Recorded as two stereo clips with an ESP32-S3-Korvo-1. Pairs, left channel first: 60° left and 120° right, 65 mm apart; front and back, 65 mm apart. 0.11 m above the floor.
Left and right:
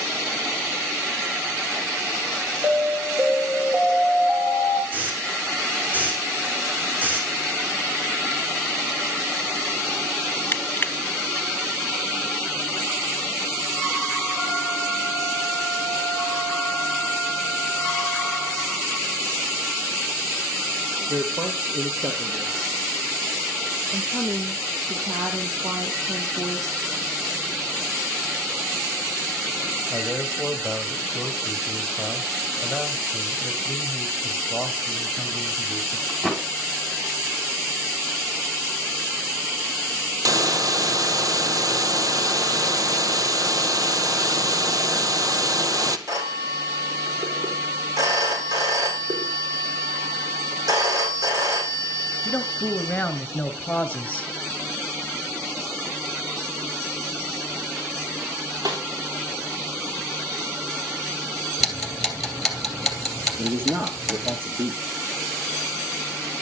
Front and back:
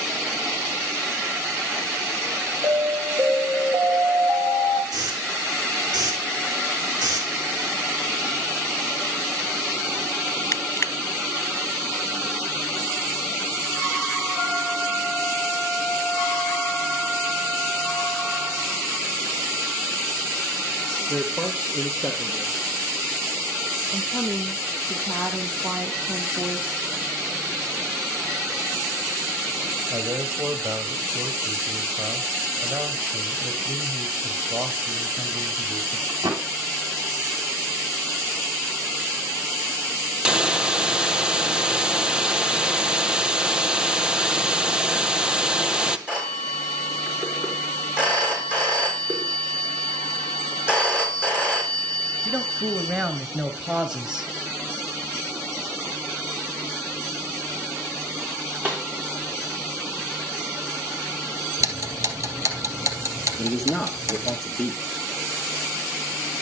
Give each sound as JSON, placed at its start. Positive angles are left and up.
{"t": 2.6, "sound": "an alarm", "azimuth_deg": -165, "distance_m": 3.5}
{"t": 4.9, "sound": "a hiss", "azimuth_deg": 175, "distance_m": 4.5}
{"t": 10.5, "sound": "crushing", "azimuth_deg": 15, "distance_m": 1.6}
{"t": 14.3, "sound": "a flute", "azimuth_deg": -140, "distance_m": 4.5}
{"t": 21.1, "sound": "a man speaking", "azimuth_deg": -105, "distance_m": 2.5}
{"t": 23.9, "sound": "a woman speaking", "azimuth_deg": -120, "distance_m": 3.0}
{"t": 29.9, "sound": "a man speaking", "azimuth_deg": 160, "distance_m": 3.0}
{"t": 36.1, "sound": "a thud", "azimuth_deg": 160, "distance_m": 6.5}
{"t": 40.2, "sound": "a hiss", "azimuth_deg": -105, "distance_m": 0.9}
{"t": 46.1, "sound": "a phone ringing", "azimuth_deg": -110, "distance_m": 4.5}
{"t": 52.2, "sound": "a man speaking", "azimuth_deg": 110, "distance_m": 1.3}
{"t": 58.6, "sound": "a snare drum", "azimuth_deg": -110, "distance_m": 5.0}
{"t": 61.6, "sound": "ticking", "azimuth_deg": 150, "distance_m": 2.5}
{"t": 63.4, "sound": "a man speaking", "azimuth_deg": -85, "distance_m": 2.0}